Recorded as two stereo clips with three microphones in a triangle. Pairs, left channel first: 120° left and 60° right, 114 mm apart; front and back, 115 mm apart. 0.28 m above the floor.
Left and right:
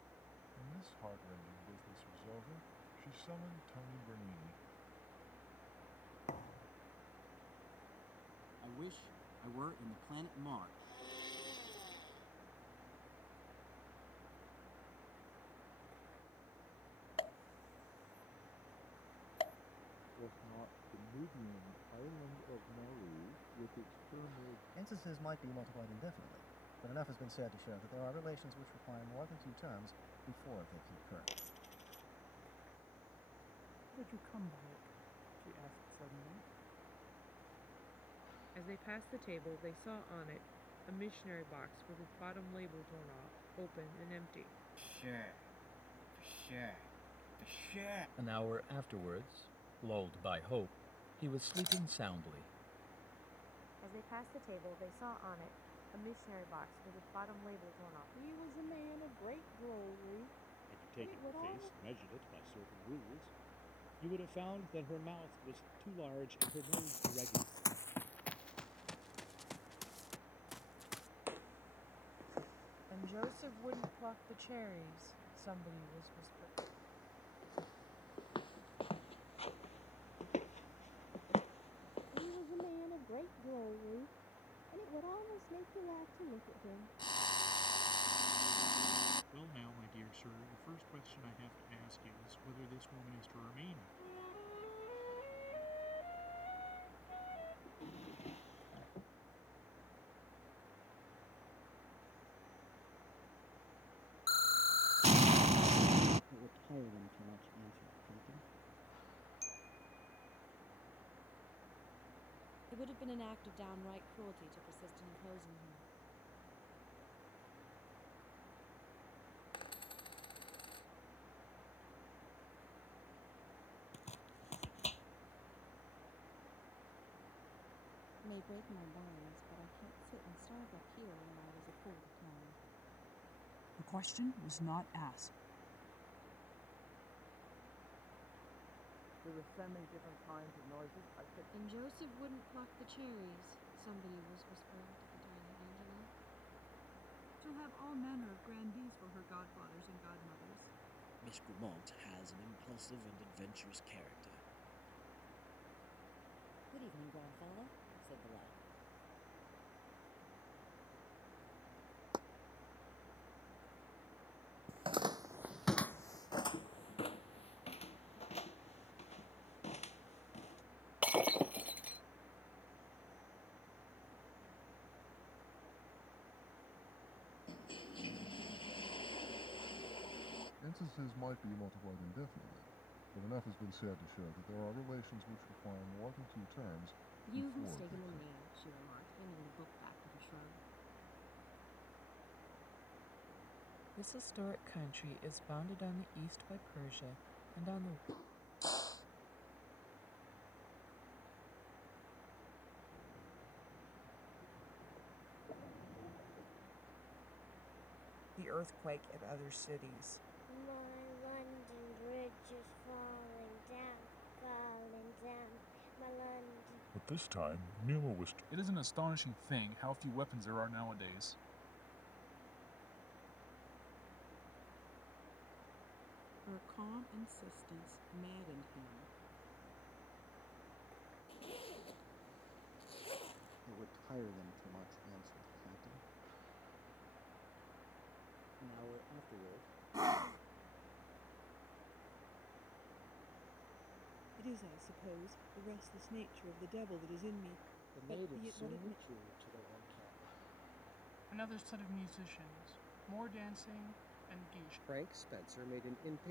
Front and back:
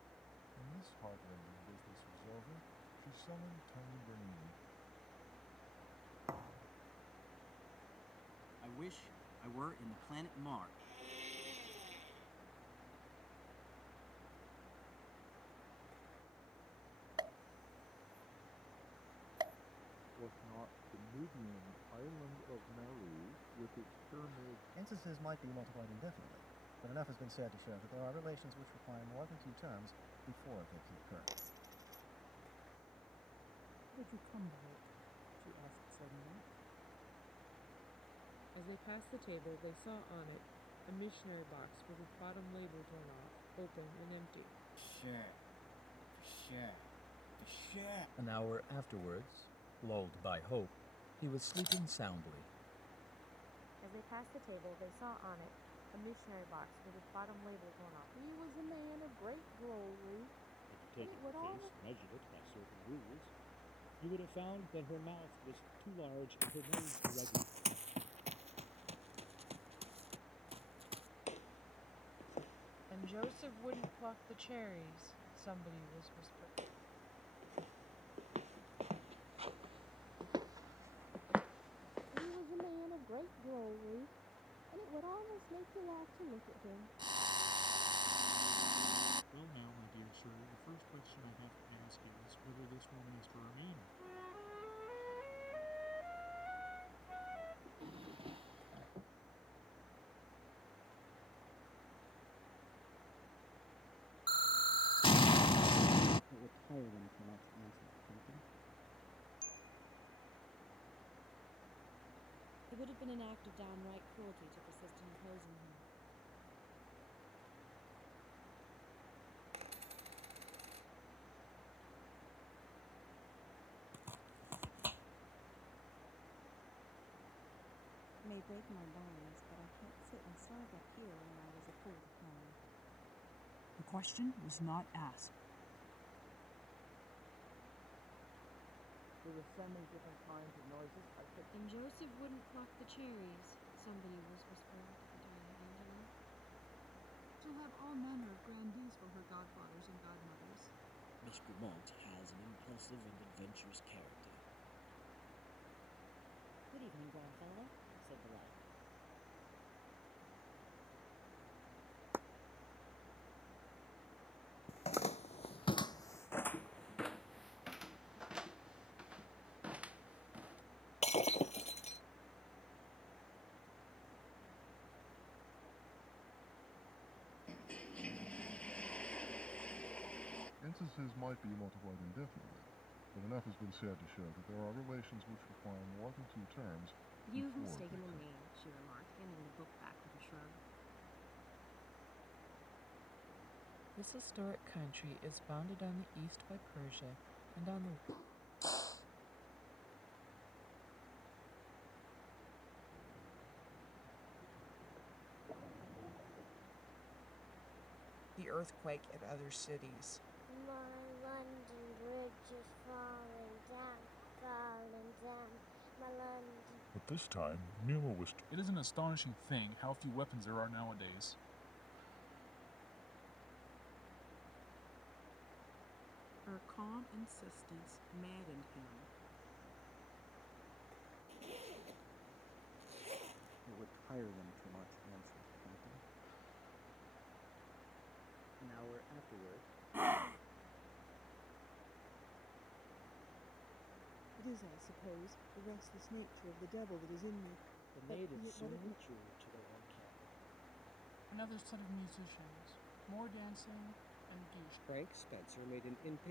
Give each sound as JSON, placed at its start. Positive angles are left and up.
{"t": 0.6, "sound": "a man speaking", "azimuth_deg": 20}
{"t": 6.3, "sound": "a thud", "azimuth_deg": 115}
{"t": 8.6, "sound": "a man speaking", "azimuth_deg": -90}
{"t": 10.8, "sound": "a blender", "azimuth_deg": 170}
{"t": 17.2, "sound": "a pop", "azimuth_deg": 140}
{"t": 20.2, "sound": "a man speaking", "azimuth_deg": 105}
{"t": 24.8, "sound": "a man speaking", "azimuth_deg": 150}
{"t": 31.3, "sound": "a dropped coin", "azimuth_deg": 120}
{"t": 33.9, "sound": "a woman speaking", "azimuth_deg": -140}
{"t": 38.5, "sound": "a woman speaking", "azimuth_deg": 40}
{"t": 44.8, "sound": "a man speaking", "azimuth_deg": 15}
{"t": 48.2, "sound": "a man speaking", "azimuth_deg": -5}
{"t": 51.5, "sound": "a camera shutter", "azimuth_deg": -25}
{"t": 53.8, "sound": "a woman speaking", "azimuth_deg": -120}
{"t": 58.1, "sound": "a woman speaking", "azimuth_deg": 130}
{"t": 60.7, "sound": "a man speaking", "azimuth_deg": 35}
{"t": 66.4, "sound": "running footsteps", "azimuth_deg": 65}
{"t": 71.3, "sound": "footsteps", "azimuth_deg": 15}
{"t": 72.9, "sound": "a woman speaking", "azimuth_deg": -105}
{"t": 76.6, "sound": "footsteps", "azimuth_deg": 180}
{"t": 82.1, "sound": "a woman speaking", "azimuth_deg": 135}
{"t": 87.0, "sound": "a drill", "azimuth_deg": 150}
{"t": 89.3, "sound": "a man speaking", "azimuth_deg": 40}
{"t": 94.0, "sound": "a flute", "azimuth_deg": 95}
{"t": 97.7, "sound": "a drawer", "azimuth_deg": 140}
{"t": 104.3, "sound": "an explosion", "azimuth_deg": -40}
{"t": 106.3, "sound": "a man speaking", "azimuth_deg": -60}
{"t": 109.4, "sound": "a chime", "azimuth_deg": -50}
{"t": 112.7, "sound": "a woman speaking", "azimuth_deg": -150}
{"t": 119.5, "sound": "a dropped coin", "azimuth_deg": 160}
{"t": 123.9, "sound": "chopping", "azimuth_deg": 110}
{"t": 128.2, "sound": "a woman speaking", "azimuth_deg": 65}
{"t": 133.8, "sound": "a woman speaking", "azimuth_deg": 65}
{"t": 139.2, "sound": "a woman speaking", "azimuth_deg": -135}
{"t": 141.5, "sound": "a woman speaking", "azimuth_deg": -20}
{"t": 147.4, "sound": "a woman speaking", "azimuth_deg": -130}
{"t": 151.2, "sound": "a man speaking", "azimuth_deg": 30}
{"t": 156.7, "sound": "a man speaking", "azimuth_deg": 160}
{"t": 162.1, "sound": "chopping", "azimuth_deg": -105}
{"t": 164.7, "sound": "footsteps", "azimuth_deg": -30}
{"t": 171.0, "sound": "breaking glass", "azimuth_deg": 20}
{"t": 177.5, "sound": "a toilet flushing", "azimuth_deg": 80}
{"t": 180.6, "sound": "a man speaking", "azimuth_deg": 105}
{"t": 187.3, "sound": "a woman speaking", "azimuth_deg": 85}
{"t": 194.0, "sound": "a woman speaking", "azimuth_deg": 140}
{"t": 198.1, "sound": "a crack", "azimuth_deg": 60}
{"t": 202.9, "sound": "a splash", "azimuth_deg": 100}
{"t": 208.4, "sound": "a woman speaking", "azimuth_deg": -85}
{"t": 210.5, "sound": "singing", "azimuth_deg": 125}
{"t": 216.9, "sound": "a man speaking", "azimuth_deg": -30}
{"t": 218.5, "sound": "a man speaking", "azimuth_deg": -25}
{"t": 226.5, "sound": "a woman speaking", "azimuth_deg": -90}
{"t": 231.3, "sound": "a zipper", "azimuth_deg": 155}
{"t": 233.7, "sound": "a man speaking", "azimuth_deg": -110}
{"t": 238.6, "sound": "a man speaking", "azimuth_deg": -95}
{"t": 239.9, "sound": "a scream", "azimuth_deg": -110}
{"t": 244.4, "sound": "a woman speaking", "azimuth_deg": -55}
{"t": 247.9, "sound": "a man speaking", "azimuth_deg": -10}
{"t": 251.3, "sound": "a woman speaking", "azimuth_deg": 20}
{"t": 254.9, "sound": "a man speaking", "azimuth_deg": -5}